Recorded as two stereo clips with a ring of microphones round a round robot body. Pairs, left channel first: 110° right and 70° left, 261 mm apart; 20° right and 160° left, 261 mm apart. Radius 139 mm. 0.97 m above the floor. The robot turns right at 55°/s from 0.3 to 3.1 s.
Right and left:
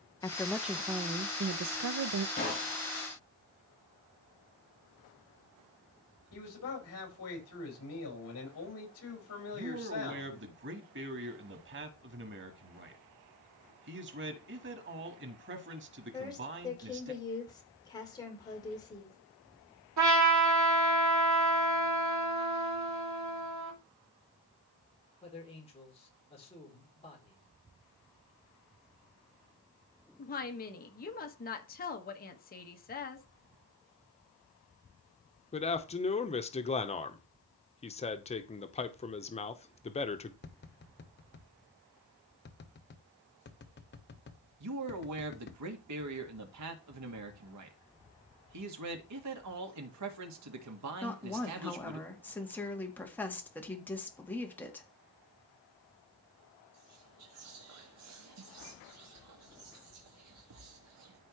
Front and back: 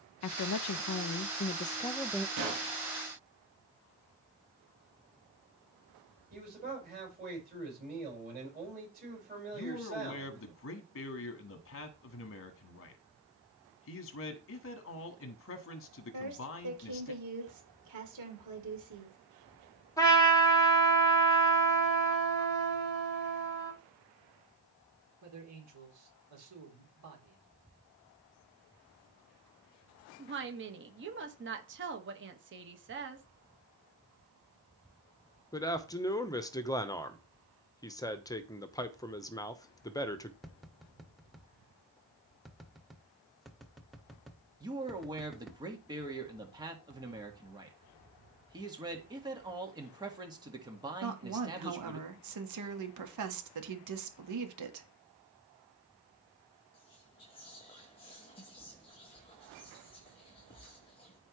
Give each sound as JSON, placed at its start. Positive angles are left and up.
{"t": 0.2, "sound": "a woman speaking", "azimuth_deg": -40, "distance_m": 0.5}
{"t": 2.4, "sound": "a gunshot", "azimuth_deg": -175, "distance_m": 6.0}
{"t": 6.3, "sound": "a man speaking", "azimuth_deg": -145, "distance_m": 5.0}
{"t": 9.5, "sound": "a man speaking", "azimuth_deg": 20, "distance_m": 1.7}
{"t": 16.1, "sound": "a woman speaking", "azimuth_deg": 170, "distance_m": 3.0}
{"t": 20.0, "sound": "a trumpet", "azimuth_deg": 55, "distance_m": 2.5}
{"t": 25.2, "sound": "a man speaking", "azimuth_deg": 180, "distance_m": 3.5}
{"t": 30.2, "sound": "a woman speaking", "azimuth_deg": -165, "distance_m": 1.5}
{"t": 35.5, "sound": "a man speaking", "azimuth_deg": -85, "distance_m": 0.9}
{"t": 40.4, "sound": "tapping", "azimuth_deg": -115, "distance_m": 1.1}
{"t": 44.6, "sound": "a man speaking", "azimuth_deg": 85, "distance_m": 1.8}
{"t": 51.0, "sound": "a woman speaking", "azimuth_deg": 165, "distance_m": 1.6}
{"t": 56.7, "sound": "whispering", "azimuth_deg": 45, "distance_m": 1.2}